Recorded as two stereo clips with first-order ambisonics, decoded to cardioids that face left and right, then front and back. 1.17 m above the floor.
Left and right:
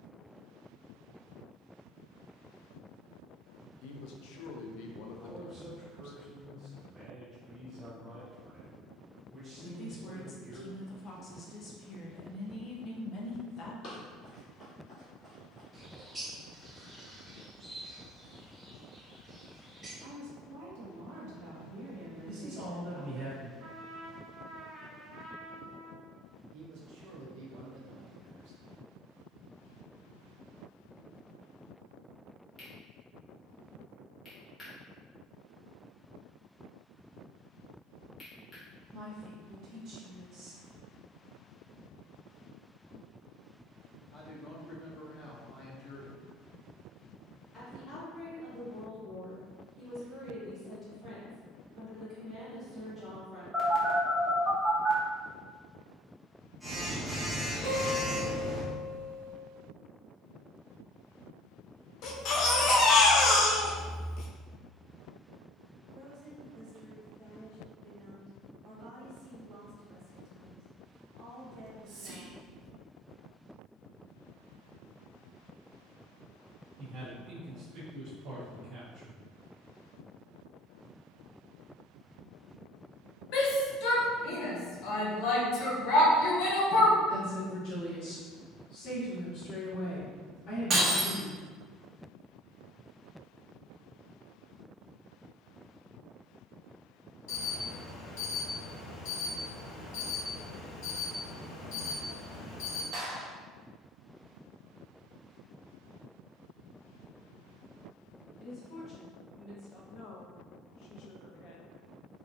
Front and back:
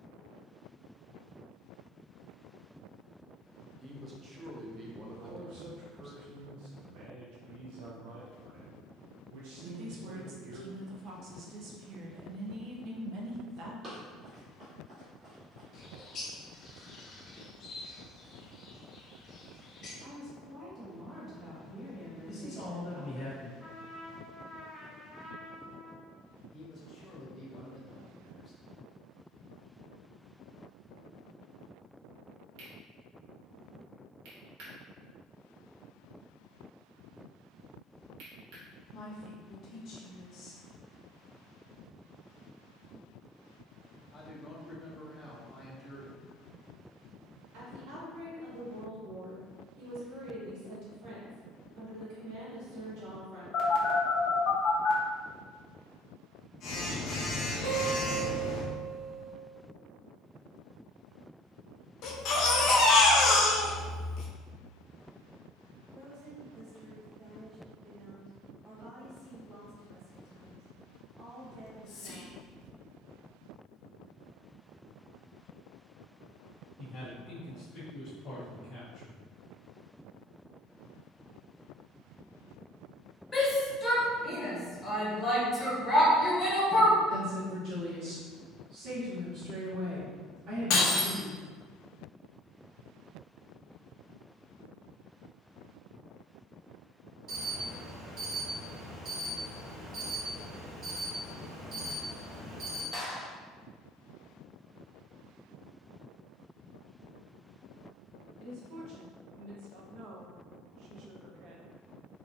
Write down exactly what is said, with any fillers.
He must surely be one of the All such persons manage bees on my planet. Which with these words, the king of the foxes disappeared, and in the evening many thousands. I was quite alarmed about hearing him. This is all that we had. He must surely be one of the doctors. My feet will teach you this. I do not remember how I endured it. At the outbreak of the World War, he was hurriedly sent to France under the command of Sir John Franklin. He had an inconspicuous part in the capture. Mister Penis, I'd like to wrap you in a purse. That's it, Virgilius. Say to him straight away. I have nothing. It is fortunate, amidst of no, she shook her head.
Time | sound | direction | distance
3.8 | a man speaking | 110° left | 0.6 m
5.2 | a man speaking | 165° right | 0.6 m
9.6 | a woman speaking | 145° left | 0.7 m
13.8 | running footsteps | 125° left | 1.9 m
15.7 | a bird | 25° right | 0.7 m
20.0 | a woman speaking | 85° right | 1.2 m
22.3 | a man speaking | 70° right | 1.5 m
23.6 | a trumpet | 85° right | 0.8 m
26.5 | a man speaking | 80° right | 1.2 m
32.6 | cutlery clinking | 165° left | 1.2 m
38.9 | a woman speaking | 45° right | 0.9 m
44.1 | a man speaking | 50° left | 0.7 m
47.5 | a woman speaking | 175° left | 1.6 m
53.5 | a phone buzzing | straight ahead | 0.8 m
57.6 | a guitar | 165° left | 1.5 m
62.0 | a baby crying | 45° left | 0.7 m
65.9 | a woman speaking | 130° right | 1.4 m
71.5 | whispering | 45° right | 1.0 m
76.8 | a man speaking | 60° right | 1.1 m
83.3 | a shout | 80° left | 1.0 m
87.1 | a woman speaking | 130° left | 1.9 m
90.7 | breaking glass | 35° right | 0.9 m
97.3 | an alarm | 120° left | 1.8 m
102.9 | a clap | 60° right | 1.0 m
108.4 | a woman speaking | 155° left | 1.0 m
109.9 | a woman speaking | 135° left | 0.7 m